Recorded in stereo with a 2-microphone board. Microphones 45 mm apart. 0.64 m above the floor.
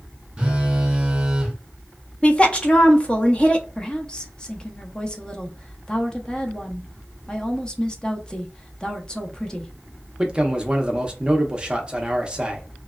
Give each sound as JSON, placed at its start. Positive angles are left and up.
{"t": 0.4, "sound": "a phone buzzing", "side_deg": -20, "distance_m": 0.7}
{"t": 2.2, "sound": "a woman speaking", "side_deg": 25, "distance_m": 0.6}
{"t": 3.8, "sound": "a woman speaking", "side_deg": 15, "distance_m": 0.5}
{"t": 10.2, "sound": "a man speaking", "side_deg": -20, "distance_m": 0.5}